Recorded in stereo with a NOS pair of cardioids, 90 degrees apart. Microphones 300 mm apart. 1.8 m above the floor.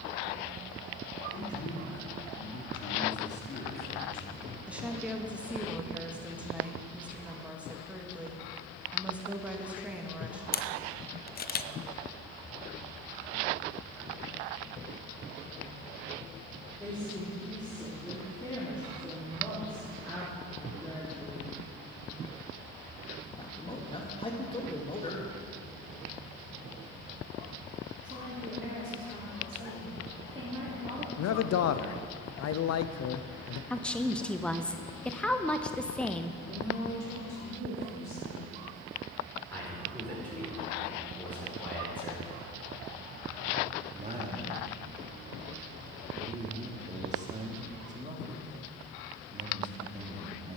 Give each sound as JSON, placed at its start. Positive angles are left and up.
{"t": 1.3, "sound": "a man speaking", "azimuth_deg": 55, "distance_m": 3.5}
{"t": 4.7, "sound": "a woman speaking", "azimuth_deg": -5, "distance_m": 2.0}
{"t": 10.5, "sound": "a camera shutter", "azimuth_deg": 30, "distance_m": 0.6}
{"t": 16.8, "sound": "a woman speaking", "azimuth_deg": 5, "distance_m": 4.5}
{"t": 23.4, "sound": "a man speaking", "azimuth_deg": 20, "distance_m": 2.5}
{"t": 28.0, "sound": "a woman speaking", "azimuth_deg": -15, "distance_m": 4.0}
{"t": 31.2, "sound": "a man speaking", "azimuth_deg": 60, "distance_m": 0.8}
{"t": 33.7, "sound": "a woman speaking", "azimuth_deg": 5, "distance_m": 0.8}
{"t": 36.4, "sound": "a woman speaking", "azimuth_deg": 45, "distance_m": 5.0}
{"t": 39.5, "sound": "a man speaking", "azimuth_deg": 5, "distance_m": 5.0}
{"t": 43.9, "sound": "a man speaking", "azimuth_deg": -25, "distance_m": 3.0}